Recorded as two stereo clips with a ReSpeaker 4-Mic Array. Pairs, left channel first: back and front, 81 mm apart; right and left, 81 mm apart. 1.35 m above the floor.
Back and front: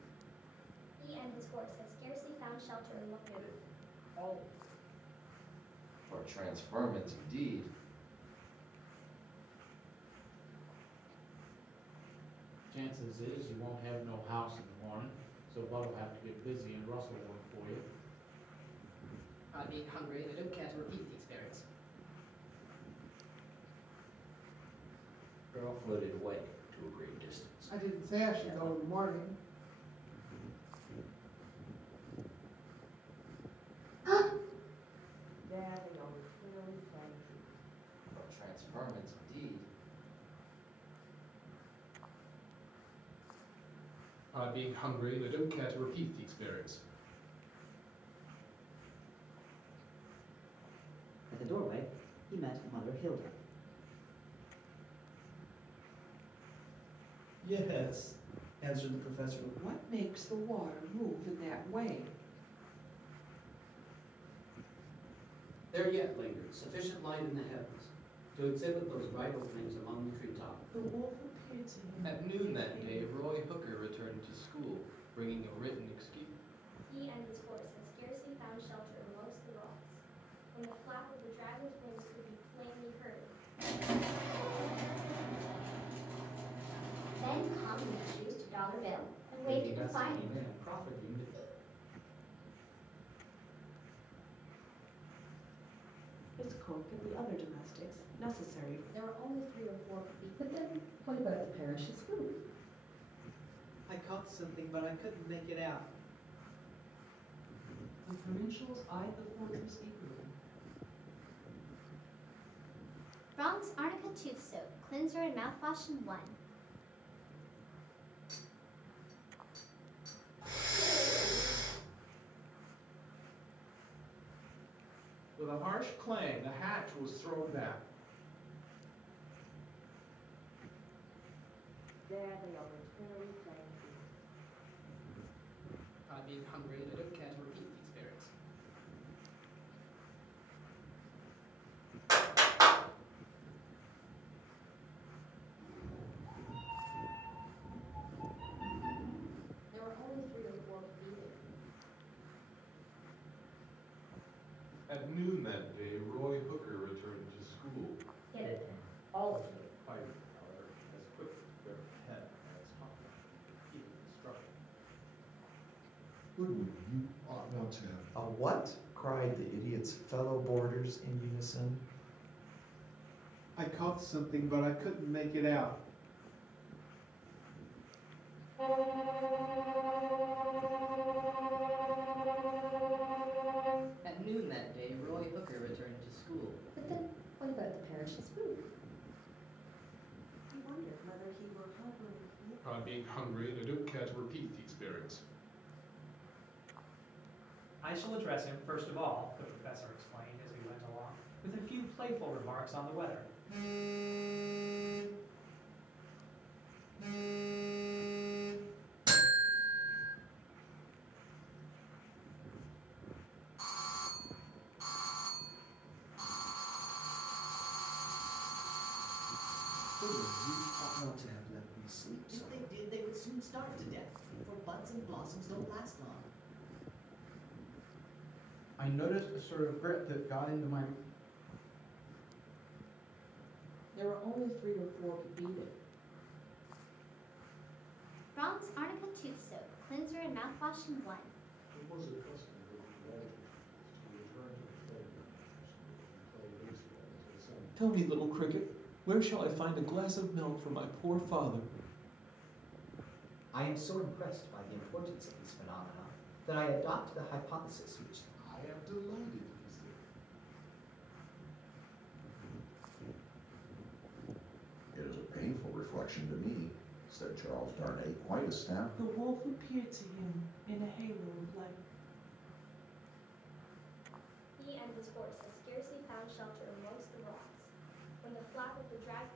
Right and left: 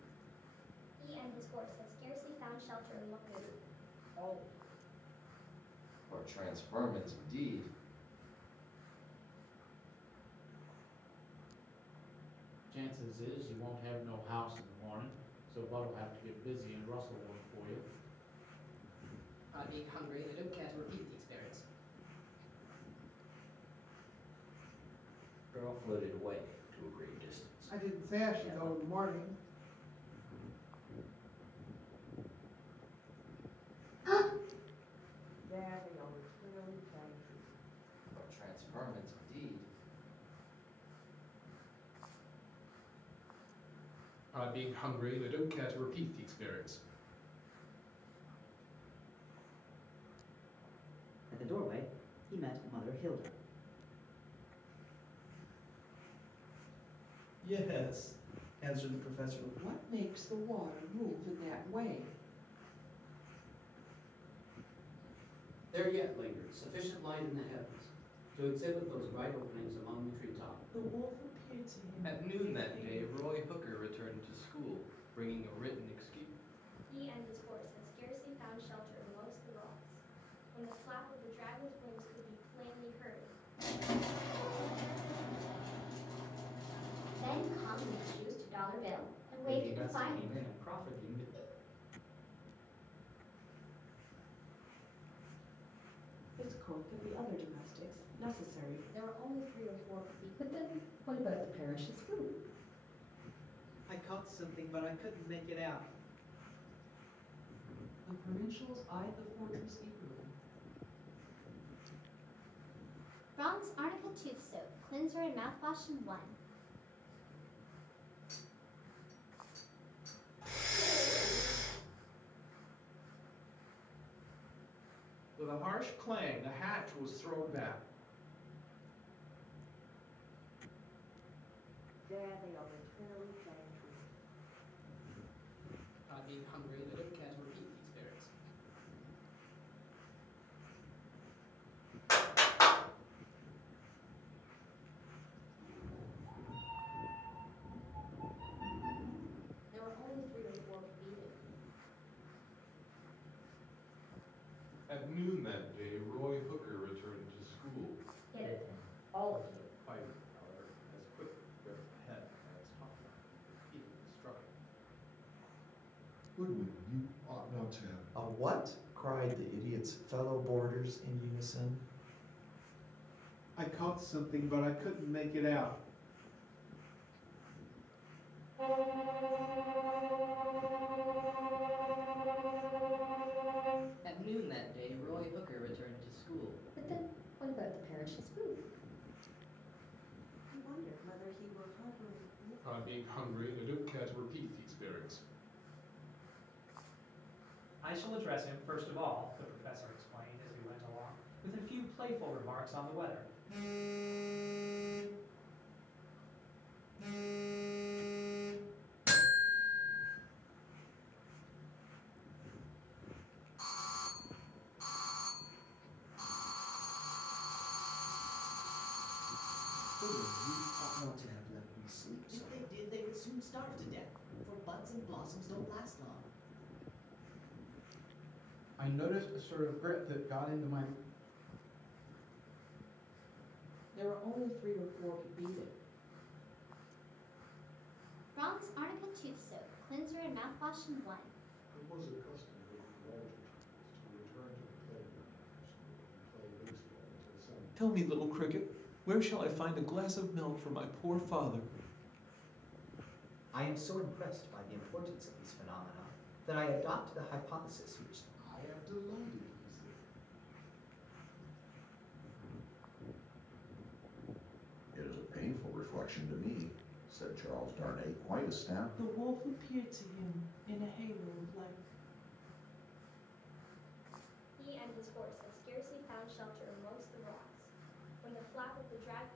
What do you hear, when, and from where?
1.0 s a woman speaking: 65° left, 1.6 m; by 3.2 s 15° left, 0.7 m
3.3 s a woman speaking: 60° left, 1.7 m
6.1 s a man speaking: 70° right, 1.0 m
12.7 s a man speaking: 35° left, 0.8 m
19.5 s a man speaking: 65° left, 1.1 m
25.5 s a man speaking: 45° left, 1.1 m
27.7 s a woman speaking: 30° left, 1.2 m
34.0 s a gasp: 10° left, 1.2 m
35.5 s a woman speaking: 35° right, 1.8 m
38.1 s a man speaking: 25° right, 1.2 m
44.3 s a man speaking: 5° left, 1.0 m
51.3 s a man speaking: 25° left, 1.4 m
57.4 s a man speaking: 15° right, 1.8 m
59.6 s a woman speaking: 80° left, 1.0 m
65.7 s a man speaking: 65° left, 1.6 m
70.7 s a woman speaking: 35° right, 1.8 m
72.0 s a man speaking: 25° right, 0.8 m
75.2 s a splash: 85° left, 0.8 m
76.9 s a woman speaking: 15° right, 1.6 m
83.6 s a squeak: 65° right, 0.6 m
87.1 s a woman speaking: 50° left, 1.6 m
89.4 s a man speaking: 20° right, 1.5 m
91.3 s a cowbell: 10° left, 1.9 m
96.4 s a woman speaking: 95° left, 0.9 m
98.9 s a woman speaking: 45° left, 1.1 m
100.4 s a woman speaking: 10° right, 0.9 m
103.9 s a man speaking: 30° right, 1.2 m
108.0 s a woman speaking: 55° left, 1.7 m
113.4 s a woman speaking: 85° left, 0.8 m
118.3 s a clink: 25° right, 1.5 m
120.4 s breathing: 15° right, 1.7 m
125.4 s a woman speaking: 5° left, 1.3 m
132.1 s a woman speaking: 25° left, 1.5 m
136.1 s a man speaking: 75° right, 0.8 m
142.1 s a clap: 40° right, 0.9 m
145.6 s a cat meowing: 80° left, 1.1 m
149.7 s a woman speaking: 10° left, 1.8 m
154.9 s a man speaking: 40° left, 2.0 m
158.3 s a woman speaking: 50° left, 1.6 m
159.9 s a man speaking: 10° left, 1.3 m
166.4 s a man speaking: 20° left, 1.1 m
168.2 s a woman speaking: 130° left, 0.6 m
173.6 s a man speaking: 40° right, 1.4 m
178.6 s a violin: 80° left, 1.4 m
184.0 s a man speaking: 55° right, 0.6 m
186.8 s a woman speaking: 45° right, 0.8 m
190.5 s a woman speaking: 55° right, 1.0 m
192.6 s a man speaking: 100° left, 0.8 m
197.8 s a man speaking: 65° left, 1.0 m
203.5 s a phone buzzing: 5° left, 1.5 m
209.1 s a buzzer: 25° left, 1.3 m
213.6 s a doorbell: 50° right, 1.1 m
220.0 s a man speaking: 105° right, 0.6 m
222.3 s a man speaking: 50° right, 0.7 m
228.8 s a man speaking: 130° left, 0.7 m
233.9 s a woman speaking: 10° left, 1.3 m
238.4 s a woman speaking: 110° left, 0.6 m
241.7 s a man speaking: 35° right, 1.9 m
247.8 s a man speaking: 5° left, 0.5 m
253.5 s a man speaking: 165° right, 0.6 m
258.4 s a man speaking: 95° left, 1.0 m
264.9 s a man speaking: 135° right, 0.9 m
269.0 s a woman speaking: 60° right, 1.0 m
274.6 s a woman speaking: 130° right, 0.8 m